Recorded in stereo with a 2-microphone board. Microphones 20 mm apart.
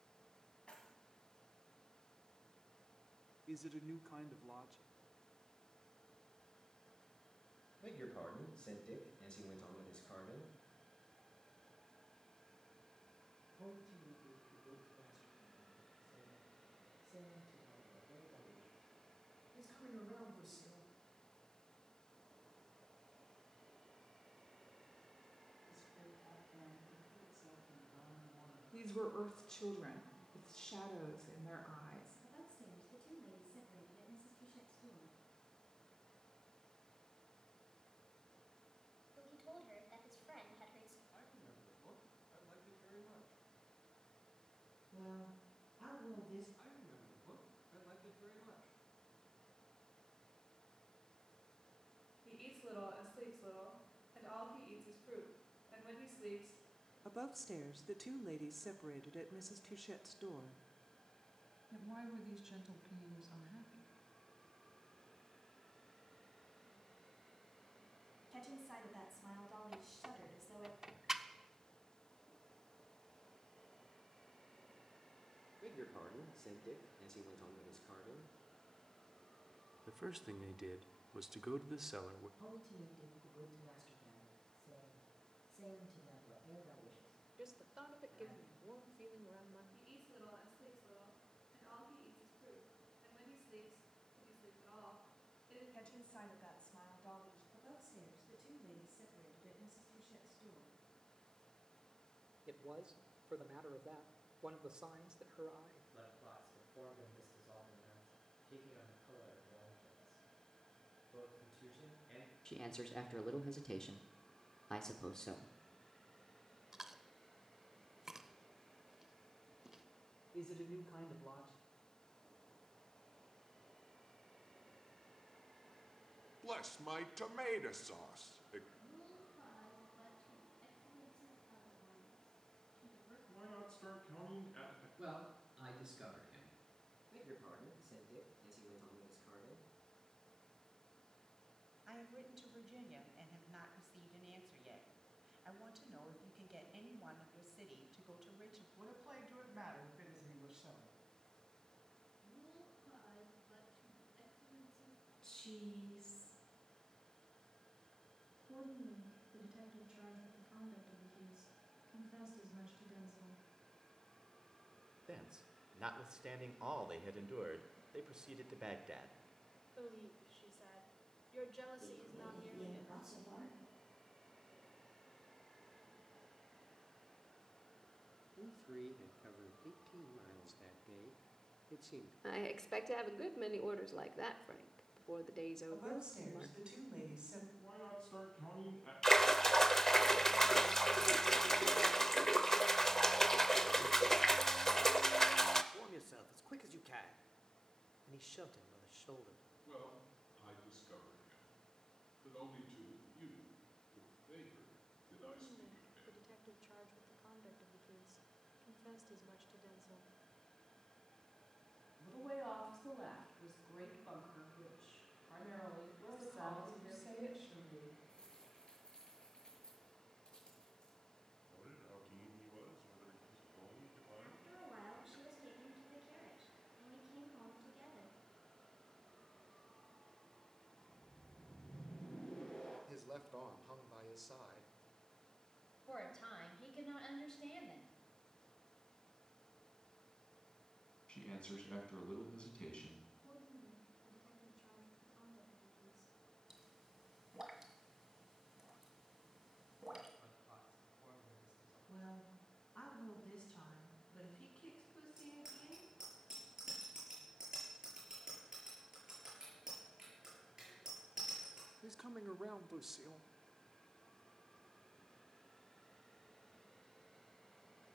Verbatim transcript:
Is it a new kind of logic? Beg your pardon, said Dick, as he went on with his carving. He's coming around, Lucille. These were Earth's children, with shadows in their eyes. Above stairs, the two ladies separated at Missus Touchette's door. But he told her that his friend had heard... I remember the book. I liked it very much. Well, I will this... I remember the book. I liked it very much. He eats little and sleeps little, and all he eats is fruit. And when he sleeps... Above stairs, the two ladies separated at Missus Touchette's door. Yet why were these gentle beings unhappy? Catching sight of that smile, Dolly shuddered as though it... Beg your pardon, said Dick, as he went on with his carving. The first thing they did was to go to the cellar where... Saying to them whatever thou wishes. Just the thought of it gives me a warm feeling around my... He eats little and sleeps little, and all he eats is fruit. And when he sleeps, if he sleeps at all, it is... Catching sight of that smile, Dolly... Above stairs, the two ladies separated at Missus Touchette's door. It was, for the matter of that, one of the signs that her eye... Blood clots were formed in this dissolving mass, taking on the color of the organs. Both contusion and... She answers after a little hesitation. I suppose so. Is it a new kind of logic? Bless my tomato sauce. It... Why not start counting at... Well, I discovered him. Beg your pardon, said Dick, as he went on with his carving. I have written to Virginia and have not received an answer yet. I want to know if you can get anyone of your city to go to Richmond. What a plague do it matter if it is an English seller? She's... Accordingly, the detective charged with the conduct of the case confessed as much to Densmore. Thence, notwithstanding all they had endured, they proceeded to Baghdad. Believe, she said. Your jealousy is not nearly enough. We three had covered eighteen miles that day. It seemed. I expect to have a good many orders like that, Frank, before the day's over. Above stairs, the two ladies said, why not start counting? Warm yourself as quick as you can. And he shoved him on the shoulder. Well, I discovered him, but only to you, with favor, did I speak of him. The detective charged with the conduct of the case confessed as much to Densmore. A little way off to the left was the great bunker, which primarily was the cause of their conviction. Noted how keen he was, whether it was going to find. After a while, she was taken to the carriage, and we came home together. His left arm hung by his side. For a time, he could not understand it. She answers after a little hesitation. Well, I will this time, but if he kicks pussy again... He's coming around, Lucille.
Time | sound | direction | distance
0.7 | keys jangling | 65° left (ahead or behind) | 2.5 m
3.5 | a man speaking | 10° right (ahead or behind) | 0.7 m
7.8 | a man speaking | 60° left (ahead or behind) | 2.5 m
13.6 | a man speaking | 10° right (ahead or behind) | 10 m
19.5 | a woman speaking | 10° left (ahead or behind) | 8.5 m
25.7 | a woman speaking | 10° right (ahead or behind) | 3.5 m
28.7 | a woman speaking | 35° left (ahead or behind) | 1.5 m
32.2 | a woman speaking | 65° left (ahead or behind) | 6 m
39.2 | a woman speaking | centre (ahead or behind) | 2.5 m
41.1 | a man speaking | 55° left (ahead or behind) | 3.5 m
44.9 | a woman speaking | 10° left (ahead or behind) | 9 m
46.6 | a man speaking | 30° left (ahead or behind) | 5.5 m
52.2 | a woman speaking | centre (ahead or behind) | 3 m
57.0 | a woman speaking | 5° left (ahead or behind) | 0.8 m
61.7 | a woman speaking | 25° right (ahead or behind) | 2.5 m
68.3 | a woman speaking | 10° left (ahead or behind) | 4 m
69.7 | a squeak | 25° right (ahead or behind) | 0.6 m
75.6 | a man speaking | 30° left (ahead or behind) | 1.4 m
79.9 | a man speaking | 20° right (ahead or behind) | 0.8 m
82.4 | a man speaking | 15° left (ahead or behind) | 5.5 m
87.4 | a woman speaking | 30° right (ahead or behind) | 1.2 m
89.7 | a woman speaking | 10° right (ahead or behind) | 6.5 m
95.7 | a woman speaking | 70° left (ahead or behind) | 3 m
97.5 | a woman speaking | 15° right (ahead or behind) | 8 m
102.5 | a man speaking | 50° right (ahead or behind) | 1.1 m
105.9 | a man speaking | 10° left (ahead or behind) | 5 m
112.5 | a man speaking | 35° left (ahead or behind) | 0.9 m
116.7 | chewing | 25° right (ahead or behind) | 0.7 m
120.3 | a man speaking | 50° left (ahead or behind) | 1.3 m
126.4 | a man speaking | 5° left (ahead or behind) | 0.9 m
128.8 | a woman speaking | 60° left (ahead or behind) | 5.5 m
133.3 | a man speaking | 45° left (ahead or behind) | 6 m
135.0 | a man speaking | 35° right (ahead or behind) | 5.5 m
137.1 | a man speaking | 10° right (ahead or behind) | 5 m
141.9 | a woman speaking | 15° right (ahead or behind) | 2.5 m
148.8 | a man speaking | 35° right (ahead or behind) | 4 m
152.2 | a woman speaking | 15° left (ahead or behind) | 8 m
155.2 | a woman speaking | 25° left (ahead or behind) | 4.5 m
158.5 | a woman speaking | 35° right (ahead or behind) | 5.5 m
165.1 | a man speaking | 45° right (ahead or behind) | 1.1 m
169.8 | a woman speaking | 15° left (ahead or behind) | 2.5 m
171.8 | a woman speaking | 25° right (ahead or behind) | 9.5 m
178.4 | a man speaking | centre (ahead or behind) | 0.9 m
182.2 | a woman speaking | 25° left (ahead or behind) | 1.1 m
185.7 | a woman speaking | 50° right (ahead or behind) | 3.5 m
187.6 | a man speaking | 45° left (ahead or behind) | 3 m
189.0 | a splash | 25° left (ahead or behind) | 0.6 m
195.7 | a man speaking | 15° left (ahead or behind) | 1.0 m
199.7 | a man speaking | 45° left (ahead or behind) | 7 m
205.2 | a woman speaking | 5° right (ahead or behind) | 1.3 m
212.0 | a woman speaking | 35° left (ahead or behind) | 4 m
216.1 | a woman speaking | 10° right (ahead or behind) | 4 m
218.1 | keys jangling | 50° left (ahead or behind) | 7 m
221.4 | a man speaking | 5° right (ahead or behind) | 2.5 m
224.2 | a woman speaking | 25° right (ahead or behind) | 5.5 m
230.8 | a whoosh | 55° left (ahead or behind) | 5 m
232.9 | a man speaking | centre (ahead or behind) | 1.4 m
235.9 | a woman speaking | 30° left (ahead or behind) | 2.5 m
241.1 | a man speaking | 70° left (ahead or behind) | 3.5 m
243.2 | a woman speaking | 5° right (ahead or behind) | 4.5 m
246.5 | a pop | 25° right (ahead or behind) | 2 m
250.2 | a man speaking | 55° right (ahead or behind) | 3.5 m
251.9 | a woman speaking | 55° left (ahead or behind) | 5 m
255.2 | a bicycle bell | 25° right (ahead or behind) | 7.5 m
261.8 | a woman speaking | 20° right (ahead or behind) | 0.7 m